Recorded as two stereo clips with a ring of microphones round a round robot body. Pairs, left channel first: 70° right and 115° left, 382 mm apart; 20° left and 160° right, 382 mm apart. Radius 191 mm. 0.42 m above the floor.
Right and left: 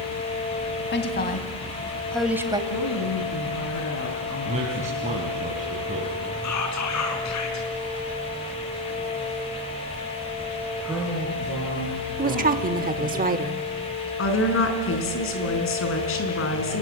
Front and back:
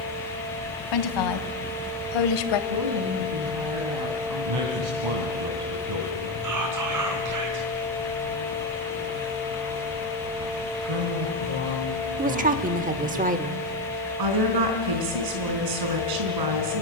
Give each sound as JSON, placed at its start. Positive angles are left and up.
{"t": 0.9, "sound": "a woman speaking", "azimuth_deg": -5, "distance_m": 2.5}
{"t": 2.7, "sound": "a woman speaking", "azimuth_deg": -120, "distance_m": 3.0}
{"t": 4.5, "sound": "a man speaking", "azimuth_deg": -175, "distance_m": 3.5}
{"t": 6.4, "sound": "whispering", "azimuth_deg": -115, "distance_m": 5.0}
{"t": 10.8, "sound": "a man speaking", "azimuth_deg": -160, "distance_m": 7.5}
{"t": 12.2, "sound": "a woman speaking", "azimuth_deg": 155, "distance_m": 1.0}
{"t": 14.2, "sound": "a woman speaking", "azimuth_deg": -125, "distance_m": 4.0}